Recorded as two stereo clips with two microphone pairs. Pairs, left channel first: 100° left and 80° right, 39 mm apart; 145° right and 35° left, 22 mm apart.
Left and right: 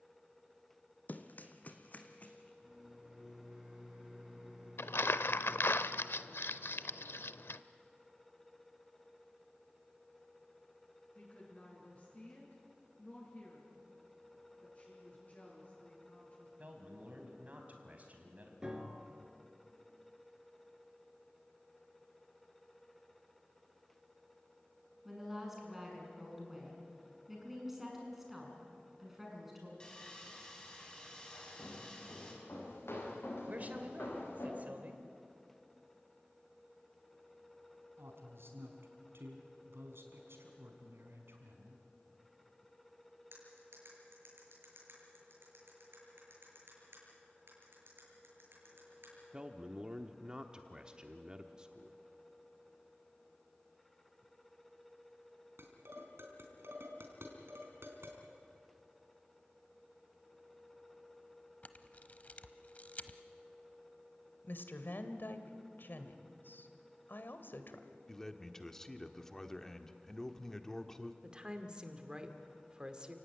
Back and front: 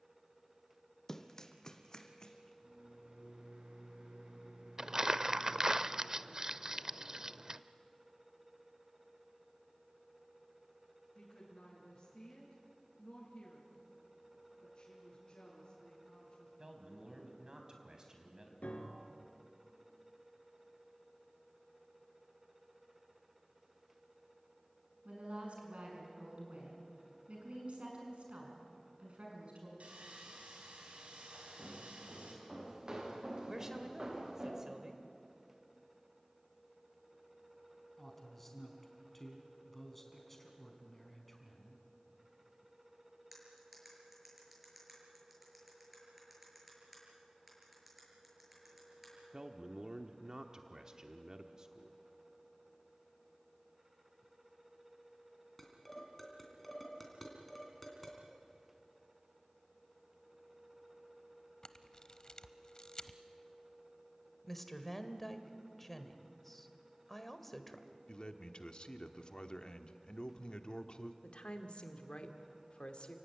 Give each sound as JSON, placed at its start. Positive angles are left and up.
{"t": 1.1, "sound": "running footsteps", "azimuth_deg": 140, "distance_m": 1.4}
{"t": 2.6, "sound": "a microwave", "azimuth_deg": 0, "distance_m": 5.0}
{"t": 4.8, "sound": "crumpling", "azimuth_deg": 95, "distance_m": 0.6}
{"t": 11.2, "sound": "a woman speaking", "azimuth_deg": 160, "distance_m": 5.5}
{"t": 16.6, "sound": "a man speaking", "azimuth_deg": -30, "distance_m": 4.5}
{"t": 18.6, "sound": "a piano", "azimuth_deg": -150, "distance_m": 3.0}
{"t": 25.1, "sound": "a woman speaking", "azimuth_deg": 5, "distance_m": 6.5}
{"t": 29.8, "sound": "sawing", "azimuth_deg": 30, "distance_m": 5.5}
{"t": 31.3, "sound": "footsteps", "azimuth_deg": 85, "distance_m": 7.0}
{"t": 33.5, "sound": "a man speaking", "azimuth_deg": -35, "distance_m": 2.5}
{"t": 38.0, "sound": "a man speaking", "azimuth_deg": -70, "distance_m": 4.5}
{"t": 43.3, "sound": "cutlery clinking", "azimuth_deg": -60, "distance_m": 7.0}
{"t": 49.3, "sound": "a man speaking", "azimuth_deg": -15, "distance_m": 0.9}
{"t": 55.6, "sound": "dishes clattering", "azimuth_deg": -70, "distance_m": 4.0}
{"t": 61.6, "sound": "a camera shutter", "azimuth_deg": 155, "distance_m": 1.0}
{"t": 64.4, "sound": "a woman speaking", "azimuth_deg": 130, "distance_m": 2.0}
{"t": 68.1, "sound": "a man speaking", "azimuth_deg": 175, "distance_m": 1.3}
{"t": 71.2, "sound": "a woman speaking", "azimuth_deg": -140, "distance_m": 2.0}